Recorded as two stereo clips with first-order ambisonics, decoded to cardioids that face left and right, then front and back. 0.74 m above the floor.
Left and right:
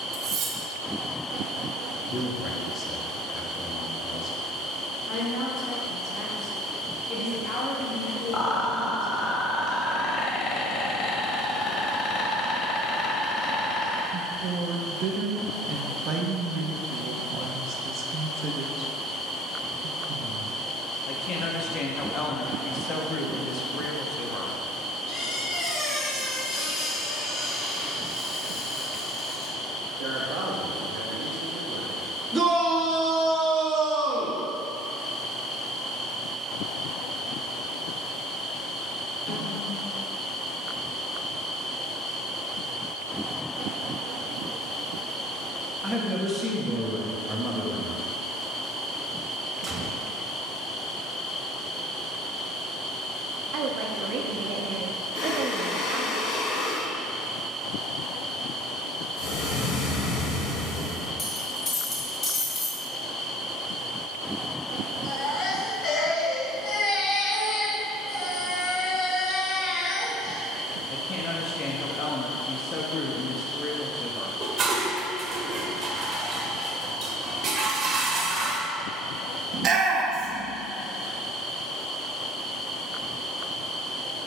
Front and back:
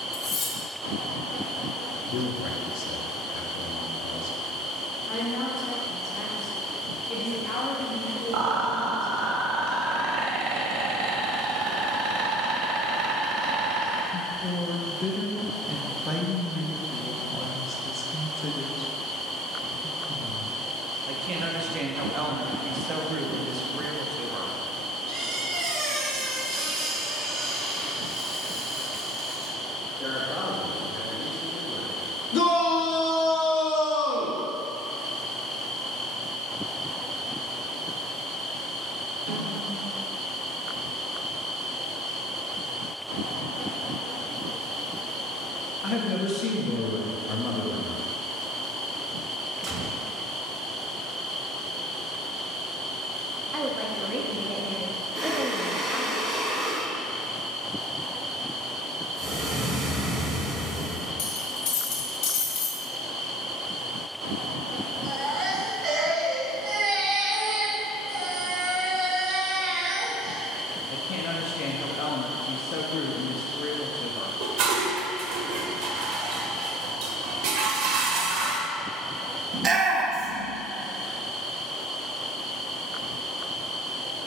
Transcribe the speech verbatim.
Do what rightly said, everyone calls it. I am not attacking his majesty. It is the hour of the usual. For bitter and fighting ridicule finds disconsidered. I can't understand how Eleanor could be so rude and disagreeable to her. There are thousands of very easy words. I have never seen Norway, our motherland. I would like to read you get married. I can't understand how Eleanor could be so rude and disagreeable to her.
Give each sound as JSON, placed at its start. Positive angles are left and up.
{"t": 0.1, "sound": "cutlery clinking", "azimuth_deg": -50, "distance_m": 0.9}
{"t": 2.1, "sound": "a man speaking", "azimuth_deg": 20, "distance_m": 0.8}
{"t": 5.1, "sound": "a woman speaking", "azimuth_deg": 55, "distance_m": 1.1}
{"t": 8.3, "sound": "a rattle", "azimuth_deg": 145, "distance_m": 1.2}
{"t": 14.1, "sound": "a woman speaking", "azimuth_deg": -65, "distance_m": 0.7}
{"t": 21.1, "sound": "a woman speaking", "azimuth_deg": 135, "distance_m": 0.7}
{"t": 25.1, "sound": "a squeak", "azimuth_deg": 140, "distance_m": 2.5}
{"t": 30.0, "sound": "a man speaking", "azimuth_deg": -75, "distance_m": 0.9}
{"t": 32.3, "sound": "a shout", "azimuth_deg": -10, "distance_m": 1.0}
{"t": 39.3, "sound": "a snare drum", "azimuth_deg": 155, "distance_m": 1.8}
{"t": 45.8, "sound": "a man speaking", "azimuth_deg": -20, "distance_m": 1.0}
{"t": 49.6, "sound": "a gunshot", "azimuth_deg": -145, "distance_m": 0.6}
{"t": 53.5, "sound": "a woman speaking", "azimuth_deg": -105, "distance_m": 0.8}
{"t": 55.1, "sound": "breathing", "azimuth_deg": 105, "distance_m": 1.7}
{"t": 61.2, "sound": "a dropped coin", "azimuth_deg": 20, "distance_m": 1.4}
{"t": 65.0, "sound": "a baby crying", "azimuth_deg": 130, "distance_m": 1.7}
{"t": 70.9, "sound": "a woman speaking", "azimuth_deg": 35, "distance_m": 0.6}
{"t": 74.4, "sound": "dishes clattering", "azimuth_deg": -150, "distance_m": 1.0}
{"t": 79.5, "sound": "a shout", "azimuth_deg": -130, "distance_m": 0.9}